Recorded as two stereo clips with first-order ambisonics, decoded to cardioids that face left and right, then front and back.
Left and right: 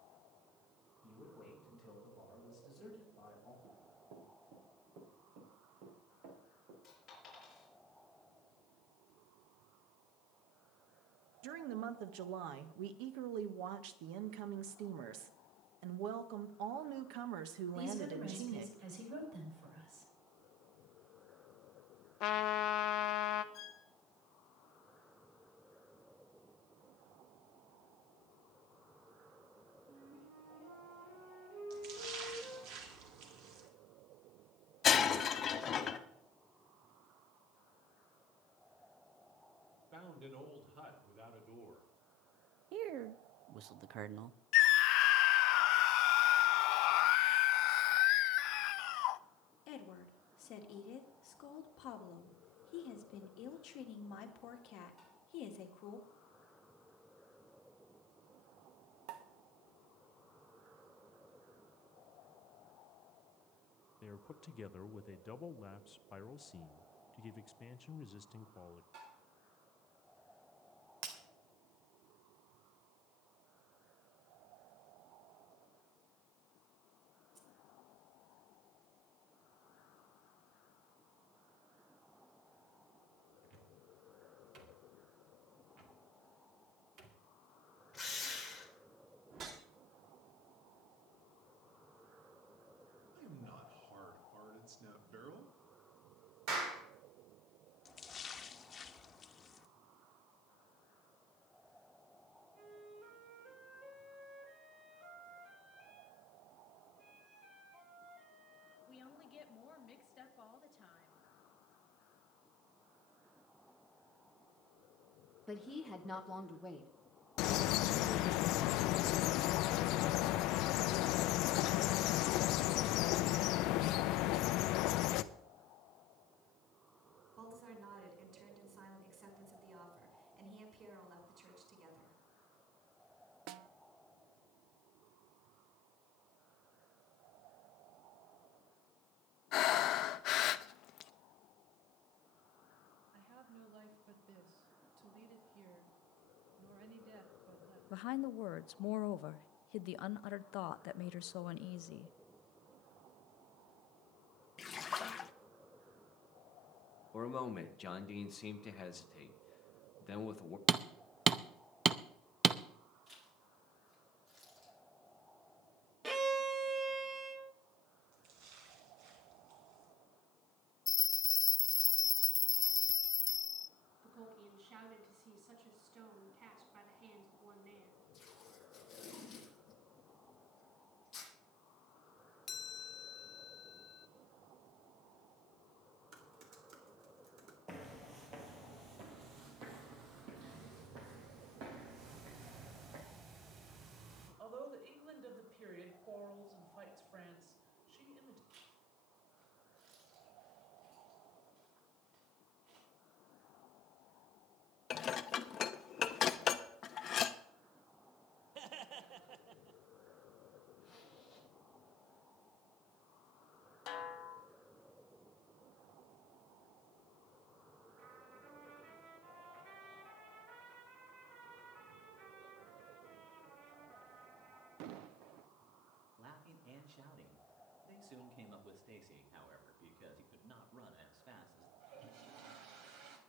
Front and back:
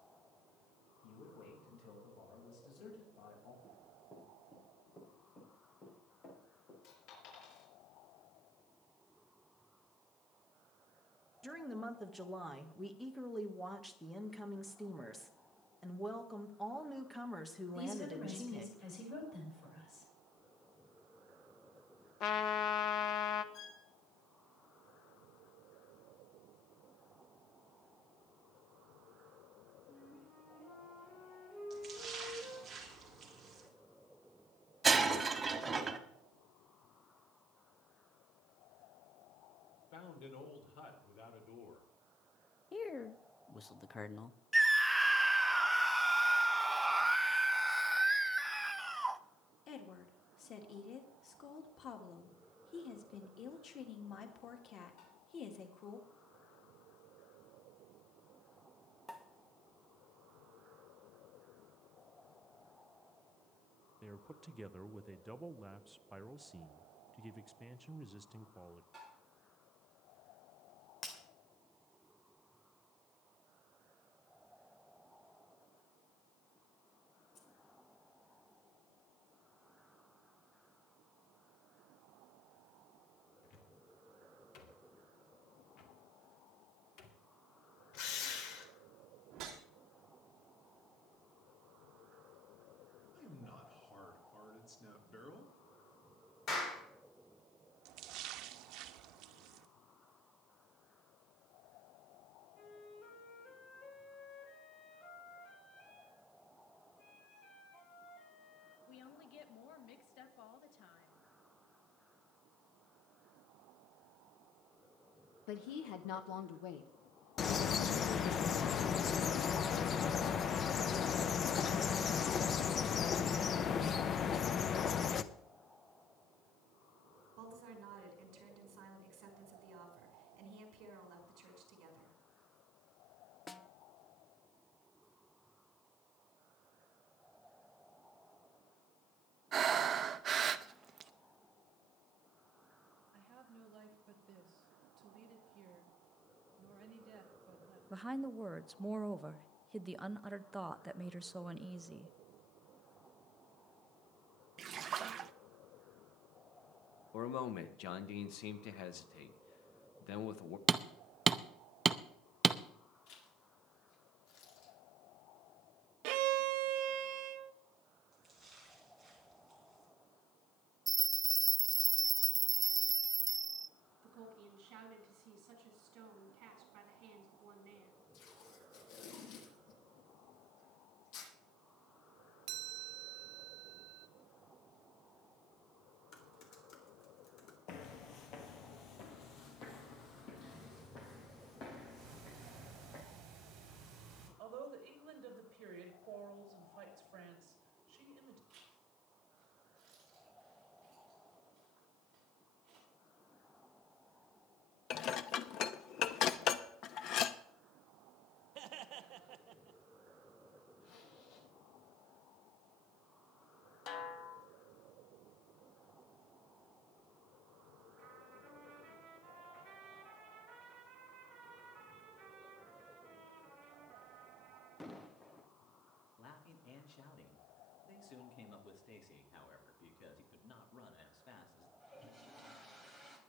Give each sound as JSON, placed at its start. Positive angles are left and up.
{"t": 1.0, "sound": "a man speaking", "azimuth_deg": 0, "distance_m": 6.0}
{"t": 3.6, "sound": "running footsteps", "azimuth_deg": -95, "distance_m": 4.0}
{"t": 6.8, "sound": "a dropped coin", "azimuth_deg": 20, "distance_m": 6.0}
{"t": 11.4, "sound": "a woman speaking", "azimuth_deg": -90, "distance_m": 1.5}
{"t": 17.8, "sound": "a woman speaking", "azimuth_deg": -55, "distance_m": 6.0}
{"t": 22.2, "sound": "a trumpet", "azimuth_deg": 50, "distance_m": 1.0}
{"t": 23.5, "sound": "a violin", "azimuth_deg": 45, "distance_m": 4.5}
{"t": 29.9, "sound": "a flute", "azimuth_deg": -75, "distance_m": 6.0}
{"t": 31.7, "sound": "a splash", "azimuth_deg": -110, "distance_m": 3.0}
{"t": 34.8, "sound": "breaking glass", "azimuth_deg": 120, "distance_m": 1.2}
{"t": 39.9, "sound": "a man speaking", "azimuth_deg": -25, "distance_m": 3.5}
{"t": 42.7, "sound": "a man speaking", "azimuth_deg": -70, "distance_m": 0.6}
{"t": 44.5, "sound": "a scream", "azimuth_deg": 95, "distance_m": 0.6}
{"t": 49.7, "sound": "a woman speaking", "azimuth_deg": 55, "distance_m": 2.0}
{"t": 55.0, "sound": "tapping", "azimuth_deg": 0, "distance_m": 6.0}
{"t": 59.1, "sound": "a pop", "azimuth_deg": -90, "distance_m": 1.3}
{"t": 64.0, "sound": "a man speaking", "azimuth_deg": 105, "distance_m": 0.5}
{"t": 68.9, "sound": "tapping", "azimuth_deg": -95, "distance_m": 9.5}
{"t": 71.0, "sound": "breaking glass", "azimuth_deg": -70, "distance_m": 2.5}
{"t": 77.3, "sound": "keys jangling", "azimuth_deg": -35, "distance_m": 3.0}
{"t": 83.4, "sound": "a cupboard door", "azimuth_deg": -40, "distance_m": 2.0}
{"t": 87.9, "sound": "a drill", "azimuth_deg": 5, "distance_m": 3.0}
{"t": 89.3, "sound": "a whoosh", "azimuth_deg": -140, "distance_m": 3.0}
{"t": 93.2, "sound": "a man speaking", "azimuth_deg": -70, "distance_m": 3.0}
{"t": 96.5, "sound": "a clap", "azimuth_deg": -55, "distance_m": 5.0}
{"t": 97.8, "sound": "a splash", "azimuth_deg": 155, "distance_m": 1.0}
{"t": 102.5, "sound": "a flute", "azimuth_deg": -40, "distance_m": 4.0}
{"t": 108.9, "sound": "a woman speaking", "azimuth_deg": 25, "distance_m": 1.8}
{"t": 115.5, "sound": "a woman speaking", "azimuth_deg": 5, "distance_m": 1.2}
{"t": 117.4, "sound": "a bird", "azimuth_deg": 60, "distance_m": 0.6}
{"t": 127.4, "sound": "a woman speaking", "azimuth_deg": -145, "distance_m": 5.5}
{"t": 133.5, "sound": "a snare drum", "azimuth_deg": -75, "distance_m": 0.5}
{"t": 139.5, "sound": "breathing", "azimuth_deg": 125, "distance_m": 0.6}
{"t": 143.1, "sound": "a woman speaking", "azimuth_deg": -115, "distance_m": 2.5}
{"t": 147.9, "sound": "a woman speaking", "azimuth_deg": 95, "distance_m": 0.6}
{"t": 154.6, "sound": "a splash", "azimuth_deg": 140, "distance_m": 0.5}
{"t": 157.1, "sound": "a man speaking", "azimuth_deg": 25, "distance_m": 1.2}
{"t": 160.7, "sound": "hammering", "azimuth_deg": -125, "distance_m": 0.5}
{"t": 163.1, "sound": "a zipper", "azimuth_deg": -20, "distance_m": 4.0}
{"t": 166.0, "sound": "a violin", "azimuth_deg": -170, "distance_m": 0.9}
{"t": 168.1, "sound": "a splash", "azimuth_deg": -90, "distance_m": 4.0}
{"t": 170.9, "sound": "a bell", "azimuth_deg": 120, "distance_m": 0.6}
{"t": 174.0, "sound": "a woman speaking", "azimuth_deg": -145, "distance_m": 6.5}
{"t": 178.1, "sound": "tape being pulled", "azimuth_deg": 15, "distance_m": 9.5}
{"t": 182.5, "sound": "a chime", "azimuth_deg": 155, "distance_m": 1.0}
{"t": 186.1, "sound": "typing on a keyboard", "azimuth_deg": -45, "distance_m": 3.0}
{"t": 187.7, "sound": "footsteps", "azimuth_deg": -15, "distance_m": 2.0}
{"t": 192.0, "sound": "ticking", "azimuth_deg": -145, "distance_m": 5.5}
{"t": 194.4, "sound": "a woman speaking", "azimuth_deg": -145, "distance_m": 5.0}
{"t": 198.5, "sound": "a zipper", "azimuth_deg": -125, "distance_m": 8.5}
{"t": 204.9, "sound": "dishes clattering", "azimuth_deg": 35, "distance_m": 0.8}
{"t": 208.6, "sound": "laughter", "azimuth_deg": -140, "distance_m": 0.8}
{"t": 210.8, "sound": "a zipper", "azimuth_deg": 0, "distance_m": 8.5}
{"t": 213.9, "sound": "a snare drum", "azimuth_deg": 40, "distance_m": 1.8}
{"t": 218.0, "sound": "a trumpet", "azimuth_deg": -120, "distance_m": 5.5}
{"t": 224.8, "sound": "an explosion", "azimuth_deg": -80, "distance_m": 0.8}
{"t": 226.2, "sound": "a man speaking", "azimuth_deg": -45, "distance_m": 2.5}
{"t": 231.8, "sound": "a toilet flushing", "azimuth_deg": -80, "distance_m": 3.0}